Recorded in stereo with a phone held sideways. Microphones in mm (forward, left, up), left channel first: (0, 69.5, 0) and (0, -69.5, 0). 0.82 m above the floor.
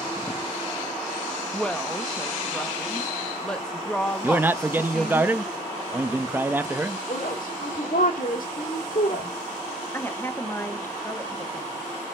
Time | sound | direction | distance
1.5 | a woman speaking | 5° left (ahead or behind) | 0.6 m
4.2 | a man speaking | 15° right (ahead or behind) | 0.6 m
7.1 | a woman speaking | 75° left (ahead or behind) | 1.8 m
9.9 | a woman speaking | 15° left (ahead or behind) | 1.1 m